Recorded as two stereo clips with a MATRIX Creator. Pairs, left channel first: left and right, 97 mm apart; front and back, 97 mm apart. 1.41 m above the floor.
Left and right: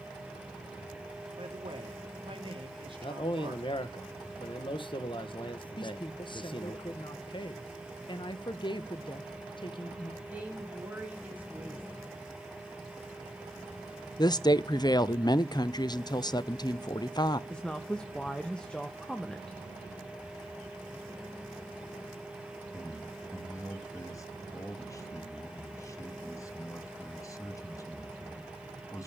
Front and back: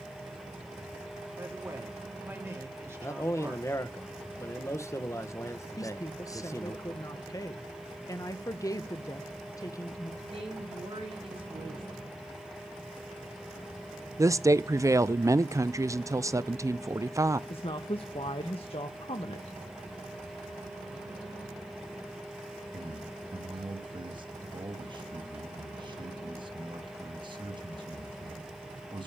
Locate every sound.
1.4 s a man speaking: 115° right, 3.5 m
3.0 s a man speaking: 60° left, 1.4 m
5.8 s a woman speaking: 55° left, 1.0 m
10.2 s a woman speaking: 165° right, 7.5 m
14.2 s a woman speaking: 125° left, 0.6 m
17.5 s a woman speaking: 10° left, 1.1 m
22.7 s a man speaking: 145° left, 2.0 m